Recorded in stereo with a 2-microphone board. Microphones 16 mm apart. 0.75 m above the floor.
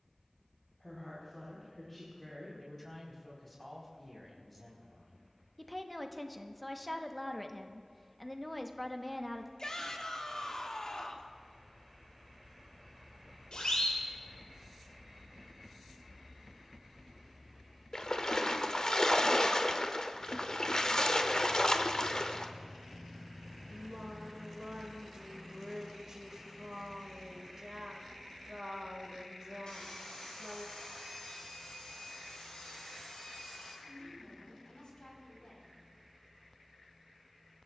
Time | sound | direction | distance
0.8 | a woman speaking | 10° left (ahead or behind) | 3.5 m
2.6 | a man speaking | 5° left (ahead or behind) | 4.5 m
5.6 | a woman speaking | 5° left (ahead or behind) | 1.0 m
9.6 | a shout | 50° left (ahead or behind) | 1.7 m
13.5 | a siren | 75° left (ahead or behind) | 4 m
17.9 | a splash | 45° left (ahead or behind) | 0.8 m
23.7 | singing | 45° right (ahead or behind) | 1.6 m
29.7 | sawing | 75° left (ahead or behind) | 6.5 m
33.8 | a woman speaking | 70° left (ahead or behind) | 5 m